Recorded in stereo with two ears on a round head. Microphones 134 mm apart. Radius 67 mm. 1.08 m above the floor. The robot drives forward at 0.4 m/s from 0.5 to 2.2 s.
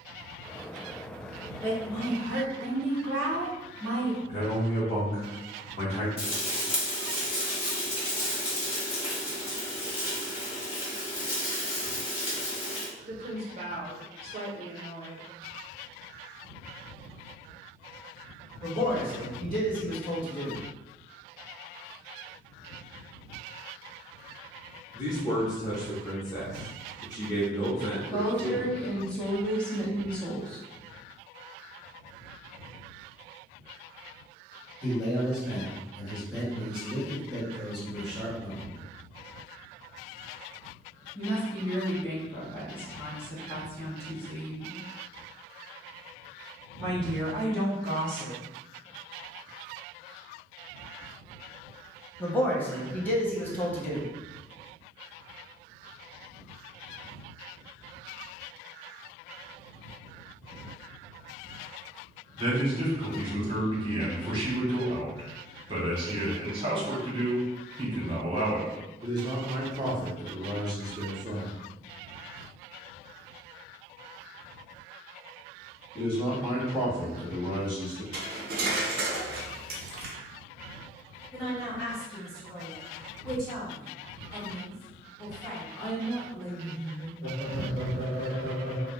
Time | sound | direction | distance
1.6 | a woman speaking | 15° left (ahead or behind) | 1.2 m
4.3 | a man speaking | 45° left (ahead or behind) | 1.1 m
6.2 | frying | 35° left (ahead or behind) | 1.1 m
13.0 | a woman speaking | 45° right (ahead or behind) | 0.8 m
18.6 | a man speaking | 5° left (ahead or behind) | 1.2 m
24.9 | a man speaking | 25° left (ahead or behind) | 0.7 m
28.1 | a woman speaking | 5° left (ahead or behind) | 0.8 m
34.8 | a man speaking | 5° right (ahead or behind) | 1.7 m
41.1 | a woman speaking | 15° left (ahead or behind) | 1.1 m
46.8 | a woman speaking | 5° left (ahead or behind) | 1.4 m
52.2 | a man speaking | 15° left (ahead or behind) | 0.6 m
62.4 | a man speaking | 35° right (ahead or behind) | 1.0 m
69.0 | a man speaking | 25° right (ahead or behind) | 0.6 m
76.0 | a man speaking | 5° left (ahead or behind) | 1.2 m
78.1 | cutlery clinking | 70° right (ahead or behind) | 0.5 m
81.3 | a woman speaking | centre (ahead or behind) | 1.7 m
85.8 | a woman speaking | centre (ahead or behind) | 1.3 m
87.2 | laughter | 25° left (ahead or behind) | 1.4 m